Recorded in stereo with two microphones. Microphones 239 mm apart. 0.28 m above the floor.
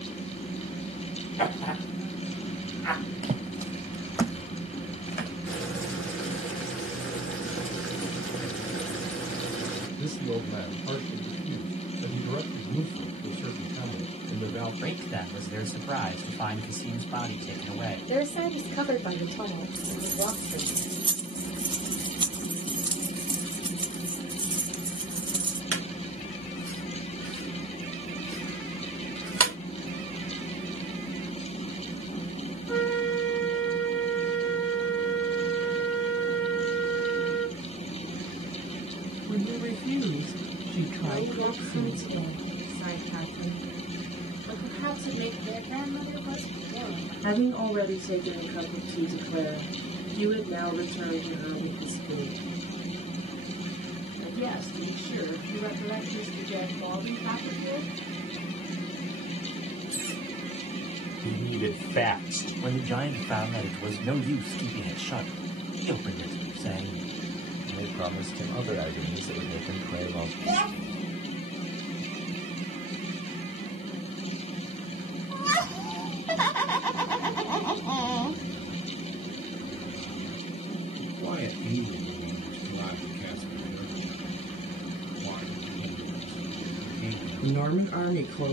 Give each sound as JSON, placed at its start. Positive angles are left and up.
{"t": 1.4, "sound": "laughter", "side_deg": 30, "distance_m": 1.8}
{"t": 3.2, "sound": "footsteps", "side_deg": -35, "distance_m": 0.6}
{"t": 5.5, "sound": "boiling", "side_deg": 75, "distance_m": 1.8}
{"t": 10.0, "sound": "a man speaking", "side_deg": 15, "distance_m": 1.4}
{"t": 14.8, "sound": "a man speaking", "side_deg": 10, "distance_m": 1.7}
{"t": 18.1, "sound": "a woman speaking", "side_deg": 30, "distance_m": 1.6}
{"t": 19.8, "sound": "keys jangling", "side_deg": -20, "distance_m": 0.6}
{"t": 25.7, "sound": "a squeak", "side_deg": -60, "distance_m": 1.3}
{"t": 32.7, "sound": "a flute", "side_deg": 60, "distance_m": 3.0}
{"t": 39.3, "sound": "a woman speaking", "side_deg": 5, "distance_m": 1.5}
{"t": 41.0, "sound": "a woman speaking", "side_deg": 60, "distance_m": 3.0}
{"t": 45.4, "sound": "a woman speaking", "side_deg": -20, "distance_m": 1.8}
{"t": 47.2, "sound": "a woman speaking", "side_deg": 45, "distance_m": 2.5}
{"t": 54.2, "sound": "a woman speaking", "side_deg": 50, "distance_m": 2.5}
{"t": 59.9, "sound": "a bird", "side_deg": 15, "distance_m": 1.3}
{"t": 61.2, "sound": "a man speaking", "side_deg": 35, "distance_m": 1.2}
{"t": 62.6, "sound": "a man speaking", "side_deg": 0, "distance_m": 1.3}
{"t": 67.7, "sound": "a man speaking", "side_deg": -20, "distance_m": 0.9}
{"t": 70.4, "sound": "a child speaking", "side_deg": -30, "distance_m": 1.2}
{"t": 75.3, "sound": "laughter", "side_deg": 10, "distance_m": 1.6}
{"t": 81.0, "sound": "a man speaking", "side_deg": 35, "distance_m": 2.5}
{"t": 87.4, "sound": "a woman speaking", "side_deg": 35, "distance_m": 2.0}